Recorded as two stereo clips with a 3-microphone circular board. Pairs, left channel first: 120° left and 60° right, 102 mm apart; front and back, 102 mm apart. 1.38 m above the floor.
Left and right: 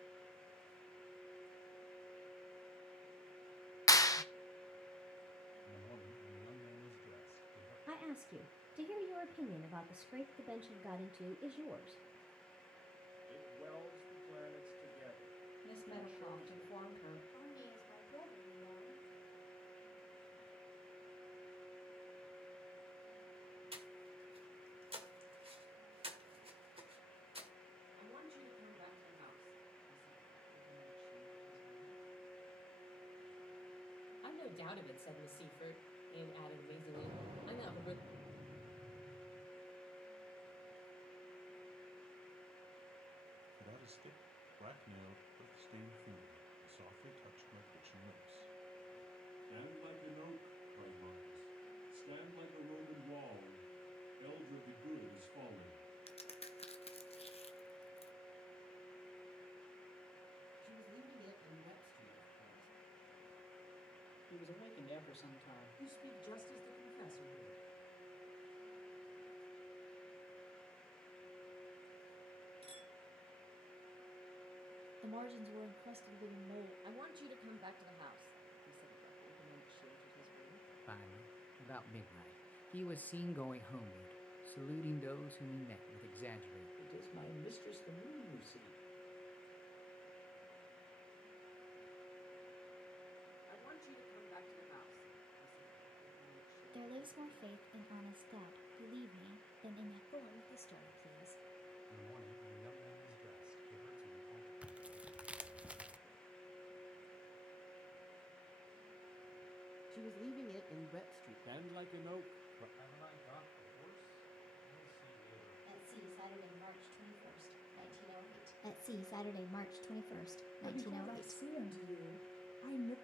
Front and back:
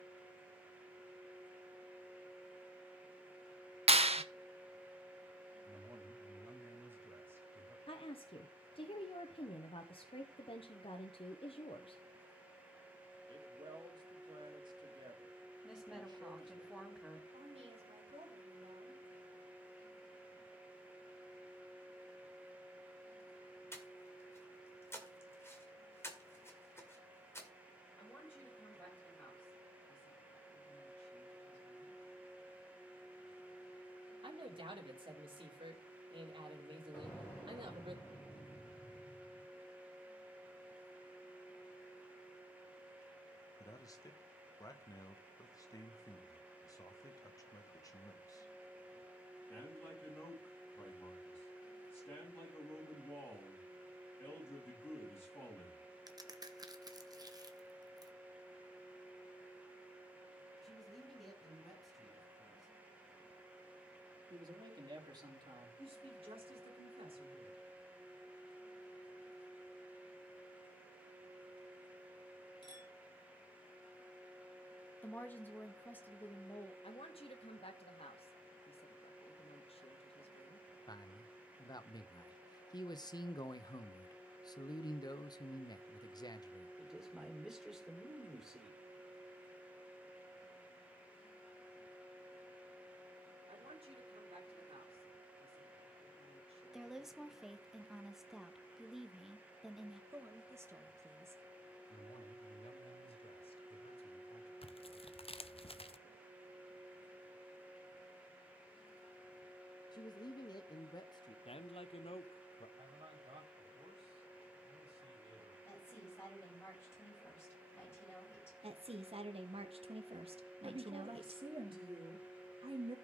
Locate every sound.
3.9 s a clap: 175° left, 0.8 m
5.6 s a man speaking: 110° left, 2 m
7.9 s a woman speaking: 15° left, 0.9 m
13.3 s a man speaking: 135° right, 2.5 m
15.6 s a woman speaking: 85° left, 3 m
17.3 s a woman speaking: 165° left, 4 m
23.7 s breathing: 65° right, 2 m
28.0 s a woman speaking: 70° right, 8 m
34.2 s a man speaking: 145° left, 3 m
36.9 s an explosion: 70° right, 7 m
43.6 s a man speaking: 55° right, 1.5 m
49.5 s a man speaking: 70° right, 8.5 m
56.1 s a crack: 130° left, 0.9 m
60.6 s a man speaking: 90° right, 6 m
64.3 s a man speaking: 135° left, 3 m
65.8 s a woman speaking: 160° left, 4 m
72.6 s a clink: 45° right, 3.5 m
75.0 s a woman speaking: 70° right, 1.6 m
76.8 s a woman speaking: 20° right, 1.7 m
80.9 s a man speaking: 45° left, 0.8 m
86.8 s a man speaking: 95° left, 3.5 m
93.5 s a woman speaking: 170° left, 3.5 m
96.7 s a woman speaking: 95° right, 1.1 m
100.1 s a woman speaking: 115° left, 1.4 m
101.9 s a man speaking: 20° left, 1.7 m
104.6 s tearing paper: 20° left, 0.5 m
109.9 s a man speaking: 35° left, 0.6 m
111.5 s a man speaking: 15° right, 0.7 m
112.8 s a man speaking: 170° left, 3.5 m
115.7 s a woman speaking: 65° right, 7.5 m
118.6 s a woman speaking: 170° left, 1.3 m
120.6 s a woman speaking: 150° left, 3 m